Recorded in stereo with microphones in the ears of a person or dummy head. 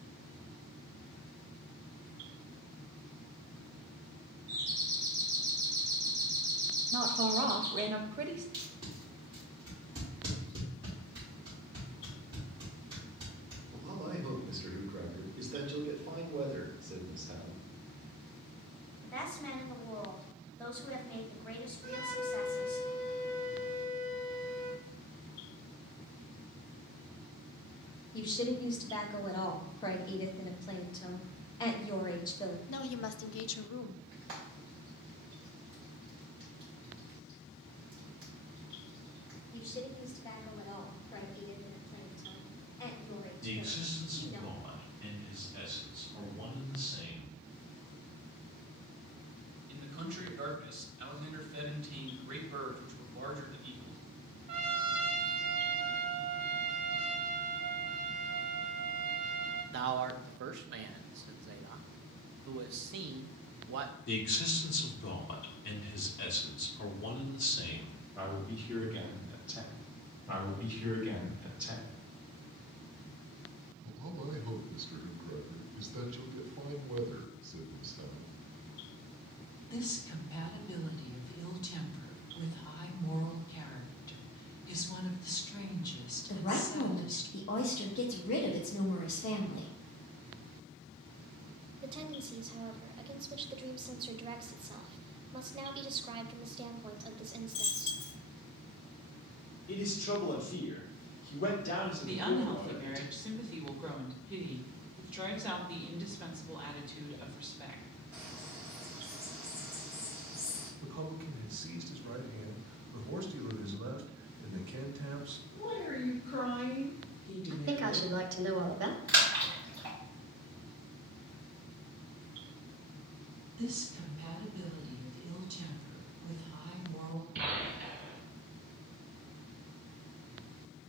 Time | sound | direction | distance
4.5 | a doorbell | 20° right (ahead or behind) | 2 m
6.9 | a woman speaking | 35° right (ahead or behind) | 0.7 m
8.5 | tape being pulled | 25° right (ahead or behind) | 2 m
13.7 | a man speaking | 40° right (ahead or behind) | 1.4 m
19.0 | a woman speaking | 10° left (ahead or behind) | 1.4 m
21.8 | a flute | 45° right (ahead or behind) | 1.0 m
28.1 | a woman speaking | 25° left (ahead or behind) | 0.9 m
32.7 | a woman speaking | 80° left | 0.5 m
34.1 | frying | 30° right (ahead or behind) | 2 m
39.5 | a woman speaking | 20° left (ahead or behind) | 1.4 m
43.4 | a man speaking | 25° right (ahead or behind) | 1.5 m
49.7 | a man speaking | 50° right (ahead or behind) | 1.6 m
54.5 | a trumpet | 25° right (ahead or behind) | 0.5 m
59.7 | a man speaking | 55° right (ahead or behind) | 0.6 m
64.1 | a man speaking | 65° left (ahead or behind) | 1.3 m
68.1 | a man speaking | 10° right (ahead or behind) | 2 m
70.3 | a man speaking | 10° right (ahead or behind) | 2.5 m
73.8 | a man speaking | 75° right (ahead or behind) | 1.1 m
79.7 | a woman speaking | 20° left (ahead or behind) | 1.1 m
86.3 | a woman speaking | 45° left (ahead or behind) | 0.7 m
91.8 | a woman speaking | 25° right (ahead or behind) | 0.6 m
97.5 | a dropped coin | 25° left (ahead or behind) | 1.1 m
99.7 | a man speaking | 45° left (ahead or behind) | 1.5 m
102.0 | a woman speaking | 10° right (ahead or behind) | 1.6 m
108.1 | a bird | 15° right (ahead or behind) | 1.5 m
110.8 | a man speaking | 70° right (ahead or behind) | 1.2 m
115.5 | a woman speaking | 35° left (ahead or behind) | 1.2 m
117.5 | a woman speaking | 75° right (ahead or behind) | 1.1 m
119.1 | a splash | 25° right (ahead or behind) | 2.5 m
123.6 | a woman speaking | 75° right (ahead or behind) | 1.2 m
127.3 | a gunshot | 55° right (ahead or behind) | 1.8 m